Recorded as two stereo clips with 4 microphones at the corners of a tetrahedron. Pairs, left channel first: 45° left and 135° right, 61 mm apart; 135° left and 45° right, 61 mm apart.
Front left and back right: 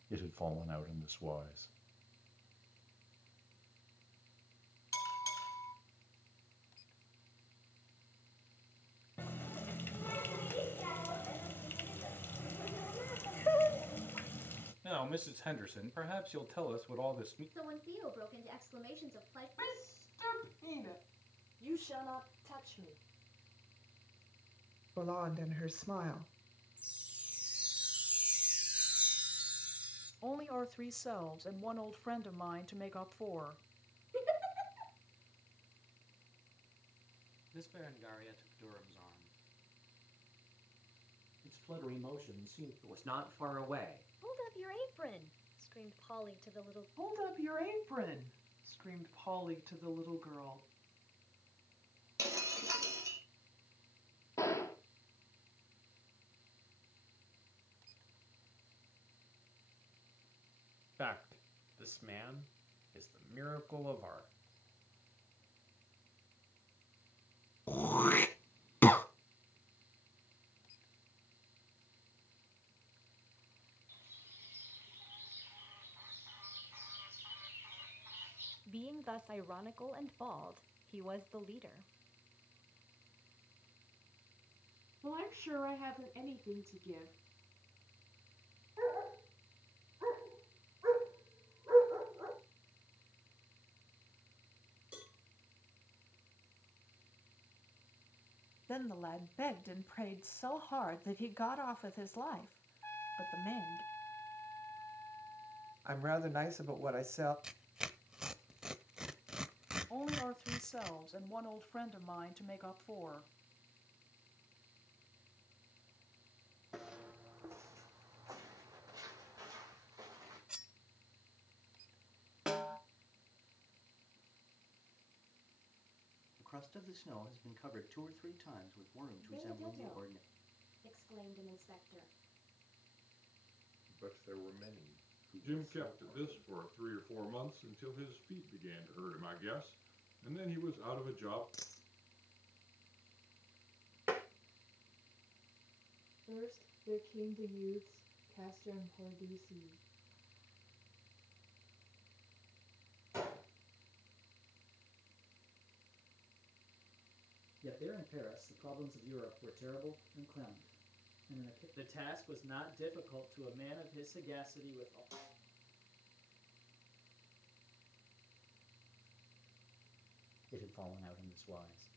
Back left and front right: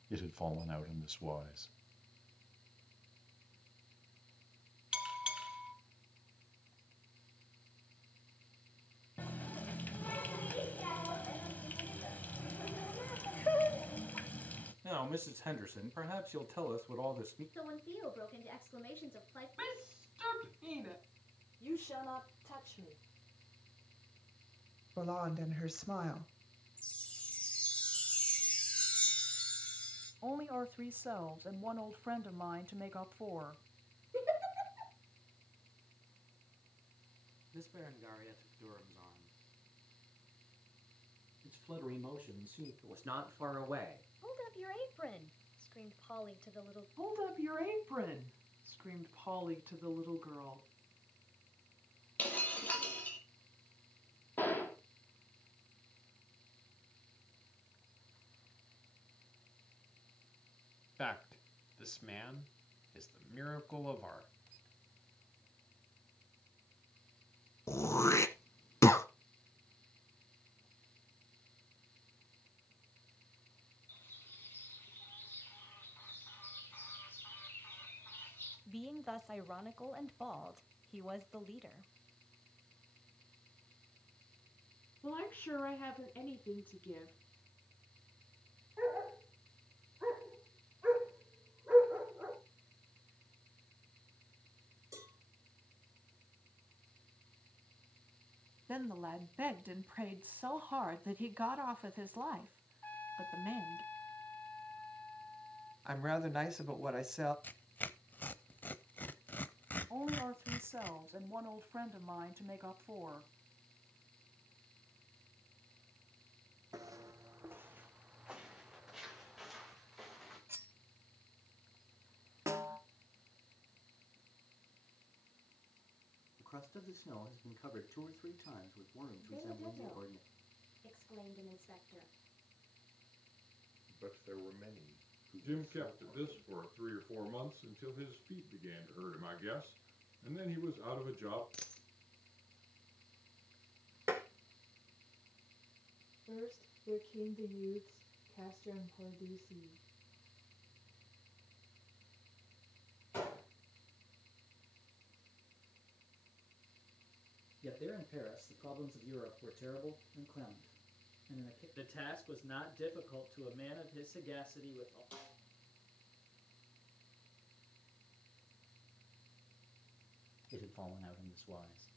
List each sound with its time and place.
0.1 s a man speaking: 115° right, 1.3 m
4.9 s a bell: 25° left, 3.5 m
9.2 s a running tap: 85° left, 0.8 m
14.8 s a man speaking: 75° right, 2 m
17.6 s a woman speaking: 170° right, 4 m
19.6 s a shout: 25° left, 3.5 m
21.6 s a woman speaking: 175° right, 8.5 m
25.0 s a woman speaking: 110° right, 1.1 m
26.8 s a chime: straight behind, 1.5 m
30.2 s a woman speaking: 40° right, 1.1 m
34.1 s a giggle: 85° right, 4 m
37.5 s a man speaking: 60° right, 2.5 m
41.4 s a man speaking: 100° right, 2 m
42.8 s a man speaking: 85° right, 3.5 m
44.2 s a woman speaking: 100° left, 0.9 m
47.0 s a woman speaking: 95° right, 2.5 m
52.2 s breaking glass: 160° right, 3 m
54.4 s a gunshot: 80° left, 1.9 m
61.0 s a man speaking: 150° right, 1.4 m
67.7 s throat clearing: 100° left, 0.9 m
73.9 s a bird: 175° right, 3 m
78.7 s a woman speaking: 125° right, 0.9 m
85.0 s a woman speaking: 165° right, 3.5 m
88.8 s a dog barking: 110° right, 2 m
94.9 s a cowbell: 70° right, 4 m
98.7 s a woman speaking: 5° left, 1.4 m
102.8 s a trumpet: 80° left, 1.3 m
105.8 s a woman speaking: 125° right, 1.5 m
107.4 s tearing paper: 155° left, 0.7 m
109.9 s a woman speaking: 30° right, 1.8 m
116.7 s footsteps: 45° right, 1.0 m; by 120.4 s 140° right, 3.5 m
120.5 s cutlery clinking: 65° right, 0.8 m
122.5 s a snare drum: 60° right, 1.1 m
126.4 s a man speaking: 130° left, 3 m
129.2 s a woman speaking: 165° right, 5 m
133.9 s a man speaking: 100° right, 4.5 m
135.4 s a man speaking: 85° right, 4.5 m
141.5 s a dropped coin: 60° left, 1.2 m
144.1 s tapping: 85° right, 2.0 m
146.3 s a woman speaking: 155° right, 7 m
153.1 s a gunshot: 170° right, 8.5 m
157.6 s a man speaking: 150° right, 4.5 m
161.8 s a man speaking: 160° right, 4 m
165.1 s a snare drum: 160° right, 5 m
170.5 s a man speaking: 85° left, 1.8 m